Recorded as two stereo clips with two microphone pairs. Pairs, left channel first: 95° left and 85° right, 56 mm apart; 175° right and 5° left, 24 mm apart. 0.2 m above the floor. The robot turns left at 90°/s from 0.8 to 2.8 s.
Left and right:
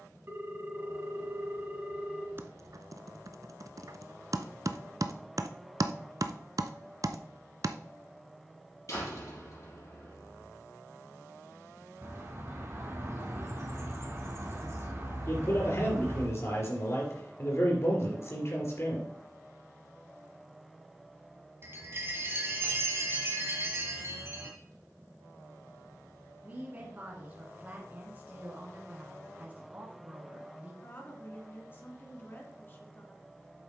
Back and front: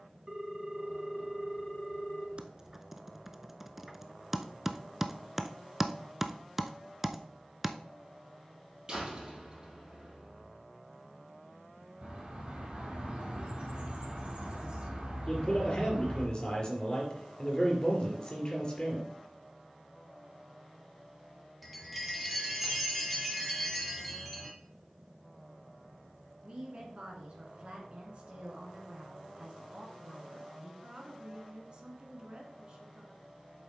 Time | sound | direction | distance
0.3 | a ringtone | 60° right | 1.3 m
2.4 | typing on a keyboard | 30° right | 0.6 m
8.9 | a door slam | 70° left | 4.5 m
12.0 | a bird | 40° right | 2.5 m
15.3 | a man speaking | 130° left | 3.5 m
21.6 | a chime | 80° right | 1.6 m
26.4 | a woman speaking | 25° right | 2 m
30.8 | a woman speaking | 50° left | 1.9 m